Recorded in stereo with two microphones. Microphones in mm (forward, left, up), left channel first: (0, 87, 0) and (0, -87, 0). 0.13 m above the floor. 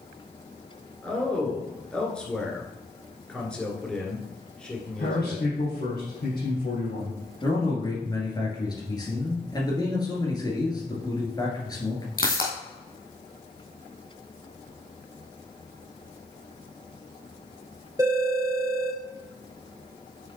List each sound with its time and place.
1.0 s a man speaking: 5° left (ahead or behind), 1.9 m
5.0 s a man speaking: 60° left (ahead or behind), 3 m
7.4 s a man speaking: 25° left (ahead or behind), 2.5 m
12.2 s a pop: 60° left (ahead or behind), 3 m
18.0 s a phone ringing: 20° right (ahead or behind), 2.0 m